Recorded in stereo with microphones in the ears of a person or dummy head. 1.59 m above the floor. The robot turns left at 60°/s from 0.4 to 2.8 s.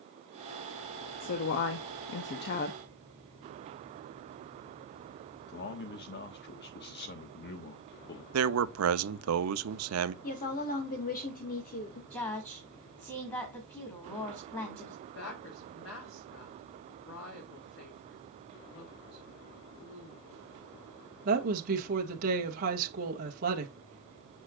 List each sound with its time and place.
1.2 s a woman speaking: 140° left, 0.7 m; by 2.8 s 45° left, 0.7 m
5.5 s a man speaking: 60° left (ahead or behind), 1.3 m
8.3 s a man speaking: 85° right, 0.6 m
10.2 s a woman speaking: 50° left (ahead or behind), 2 m
12.1 s a woman speaking: 20° left (ahead or behind), 1.9 m
15.0 s a woman speaking: 70° left (ahead or behind), 3.5 m
21.2 s a woman speaking: 45° right (ahead or behind), 1.5 m